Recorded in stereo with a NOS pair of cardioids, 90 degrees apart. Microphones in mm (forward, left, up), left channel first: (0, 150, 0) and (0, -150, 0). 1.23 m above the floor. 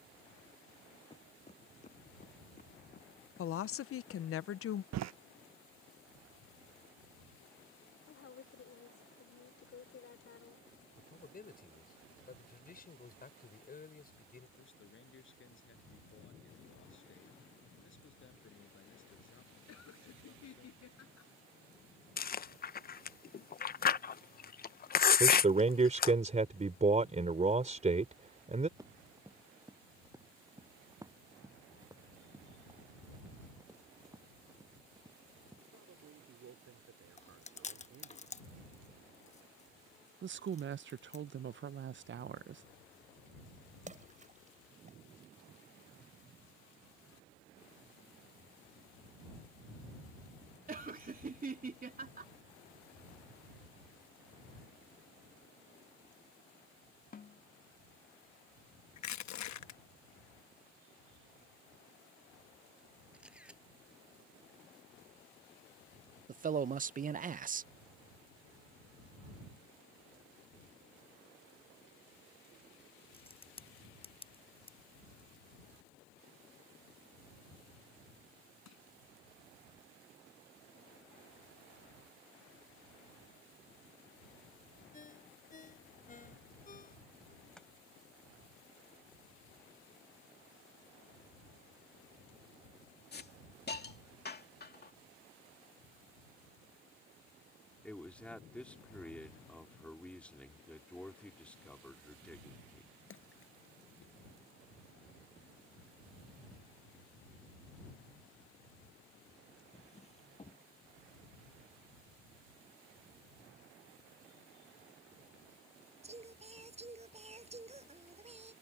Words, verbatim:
Philosophy can never do... Probabilities, but the tradition goes back to the earliest beginning. First, the reindeer skins had to be bought in Australia. This was done for me by Mister Zup. First, the reindeer skins had to be bought in a raw state, and this... The schoolmaster told them of her last hours. Yeah. The fellow must be an ass. It was at this period of her reasoning that Dorothy discovered her dignity.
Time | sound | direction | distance
1.1 | footsteps | 20° left | ?
3.4 | a woman speaking | 50° left | ?
4.9 | a door slam | 60° right | ?
8.1 | a woman speaking | 45° left | ?
11.0 | a man speaking | 30° left | ?
14.6 | a man speaking | 45° left | ?
19.7 | laughter | 60° left | ?
22.2 | chewing | 30° left | ?
25.2 | a man speaking | 25° right | ?
28.8 | running footsteps | 10° right | ?
35.7 | a man speaking | 60° right | ?
37.2 | chewing | 25° left | ?
40.2 | a woman speaking | 40° right | ?
43.9 | a splash | 25° right | ?
50.7 | laughter | 30° right | ?
57.1 | a snare drum | 30° left | ?
59.0 | crushing | 70° left | ?
63.1 | a camera shutter | 5° right | ?
66.3 | a man speaking | 30° right | ?
73.1 | a crack | 20° left | ?
78.7 | crushing | 65° left | ?
84.9 | a ringtone | 25° left | ?
87.6 | chopping | 5° left | ?
93.1 | a hiss | 35° left | ?
97.8 | a man speaking | 5° left | ?
103.1 | a splash | 45° left | ?
109.7 | a drawer | 20° left | ?
116.0 | singing | 20° right | ?